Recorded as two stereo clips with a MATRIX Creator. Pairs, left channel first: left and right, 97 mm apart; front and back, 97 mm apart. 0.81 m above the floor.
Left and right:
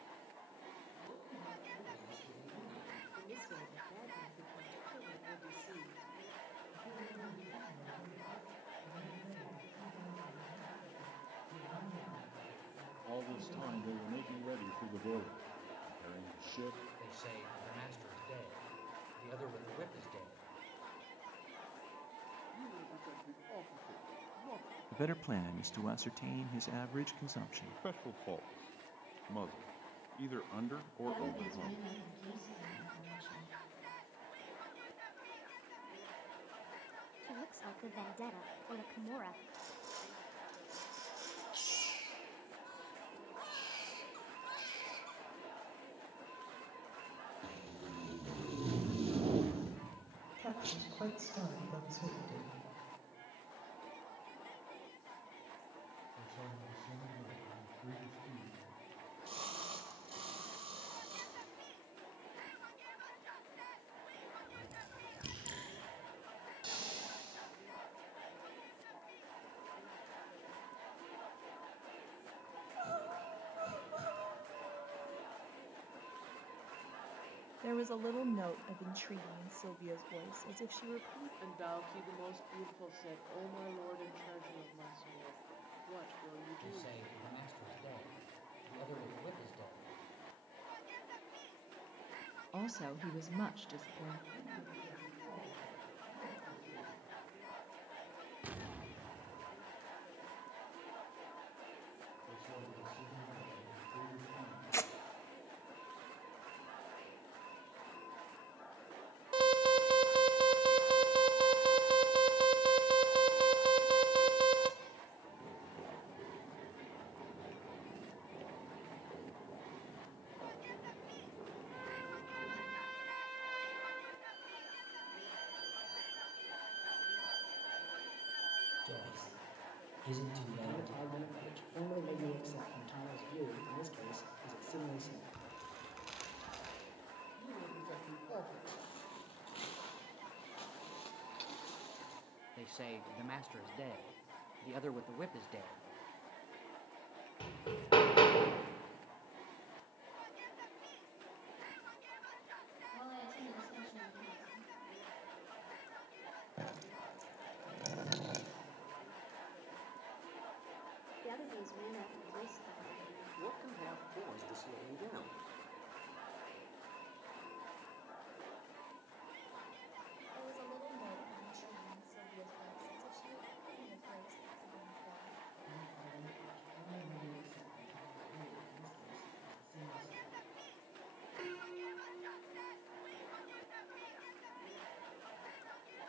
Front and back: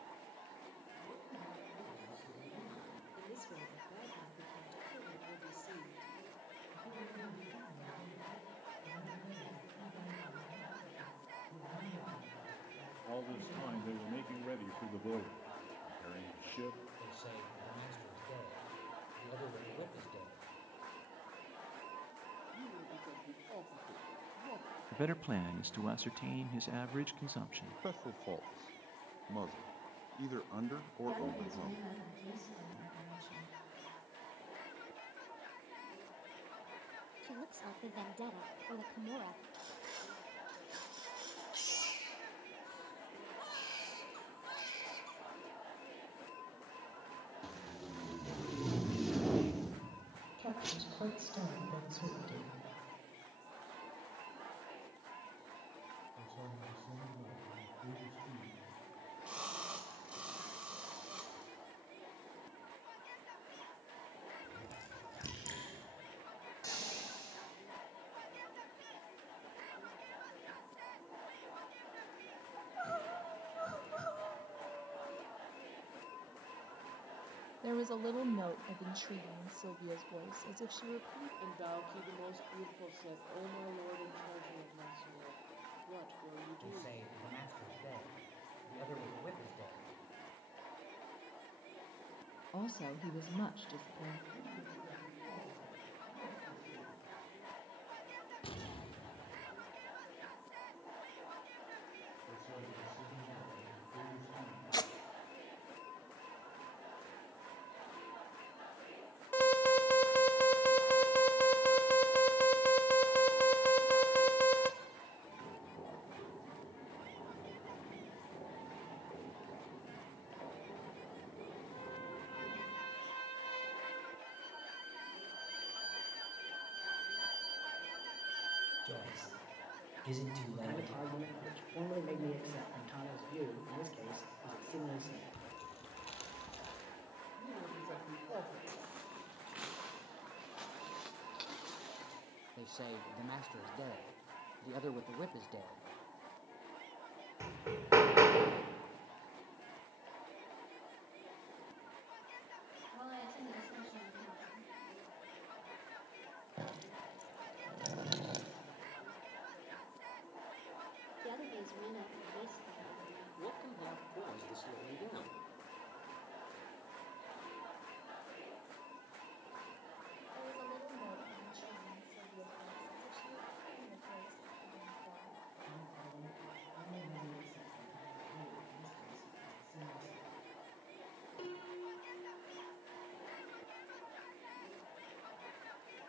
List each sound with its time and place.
1.0 s a man speaking: 75° right, 7.5 m
3.2 s a woman speaking: 15° right, 2.5 m
6.7 s a man speaking: 40° right, 4.5 m
13.1 s a man speaking: 65° right, 1.5 m
17.0 s a man speaking: straight ahead, 2.5 m
22.5 s a man speaking: 155° right, 1.6 m
24.9 s a man speaking: 125° left, 0.6 m
27.8 s a man speaking: 155° left, 0.8 m
31.1 s a woman speaking: 120° left, 5.5 m
37.2 s a woman speaking: 160° left, 1.0 m
39.5 s sawing: 145° right, 4 m
41.5 s a baby crying: 45° left, 2 m
47.4 s tape being pulled: 95° right, 1.4 m
50.4 s a woman speaking: 155° right, 4 m
56.2 s a man speaking: 165° right, 4.5 m
58.9 s a splash: 105° right, 3.5 m
64.4 s a crack: 55° right, 7 m
66.6 s frying: 55° right, 7 m
72.6 s crying: 80° right, 2 m
77.6 s a woman speaking: 150° right, 0.6 m
81.4 s a woman speaking: 170° right, 1.5 m
86.6 s a man speaking: 65° left, 3.5 m
92.5 s a woman speaking: 5° right, 0.9 m
94.3 s a man speaking: 50° right, 8 m
98.4 s an explosion: 15° right, 0.7 m
102.3 s a man speaking: 65° right, 8 m
104.7 s tearing paper: 35° left, 0.7 m
109.3 s an alarm: 70° right, 1.1 m
115.2 s boiling: 15° right, 10 m
121.7 s a trumpet: 5° right, 3 m
124.3 s a violin: 110° right, 7 m
128.8 s a man speaking: 95° right, 4 m
130.6 s a man speaking: 105° left, 3 m
135.3 s tearing paper: 5° right, 4 m
137.4 s a man speaking: 120° left, 3.5 m
138.7 s footsteps: 115° left, 1.9 m; by 142.2 s 95° left, 6.5 m
142.6 s a man speaking: 165° right, 0.8 m
147.4 s hammering: 120° left, 1.8 m
152.9 s a woman speaking: 135° left, 5 m
156.6 s dripping: 145° right, 1.5 m
161.2 s a woman speaking: 150° left, 2.5 m
163.4 s a man speaking: 35° right, 1.7 m
170.3 s a woman speaking: 145° right, 3.5 m
175.6 s a man speaking: 120° right, 6 m
181.4 s a piano: 10° left, 1.2 m